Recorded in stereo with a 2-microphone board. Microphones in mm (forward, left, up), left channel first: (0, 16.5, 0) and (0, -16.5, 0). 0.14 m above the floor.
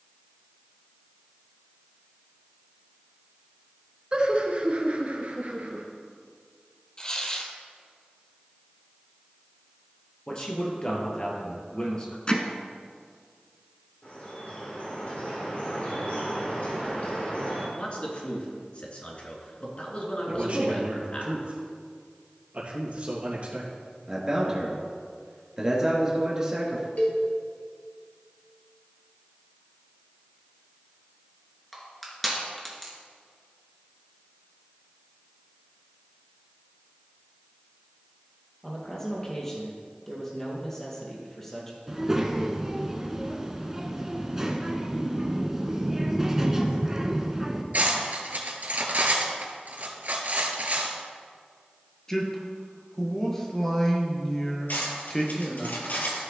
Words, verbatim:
ふふふふふふふふふ。What she would have done without him when it was c "What's the truth?" said Sancho, but that was when I What did wasn't she have? looking. A Ah truth. A truth so unexpected. I found her, and as I was going to sacrif On the present occasion, there was no necessity for such Just who was lying near Titania?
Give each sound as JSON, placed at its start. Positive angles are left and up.
{"t": 4.1, "sound": "laughter", "side_deg": -30, "distance_m": 1.2}
{"t": 7.0, "sound": "tearing paper", "side_deg": 25, "distance_m": 1.0}
{"t": 10.3, "sound": "a man speaking", "side_deg": 30, "distance_m": 2.0}
{"t": 12.3, "sound": "hammering", "side_deg": 30, "distance_m": 0.8}
{"t": 14.0, "sound": "dripping", "side_deg": 50, "distance_m": 3.5}
{"t": 17.8, "sound": "a man speaking", "side_deg": 40, "distance_m": 2.0}
{"t": 20.3, "sound": "a man speaking", "side_deg": -40, "distance_m": 3.0}
{"t": 24.1, "sound": "a man speaking", "side_deg": -20, "distance_m": 2.5}
{"t": 27.0, "sound": "a cowbell", "side_deg": 55, "distance_m": 2.5}
{"t": 31.7, "sound": "crushing", "side_deg": 5, "distance_m": 2.0}
{"t": 38.6, "sound": "a man speaking", "side_deg": 10, "distance_m": 3.0}
{"t": 41.9, "sound": "a child speaking", "side_deg": -15, "distance_m": 1.2}
{"t": 47.7, "sound": "cutlery clinking", "side_deg": -60, "distance_m": 1.4}
{"t": 52.1, "sound": "a man speaking", "side_deg": 15, "distance_m": 1.9}
{"t": 54.7, "sound": "cutlery clinking", "side_deg": 70, "distance_m": 1.6}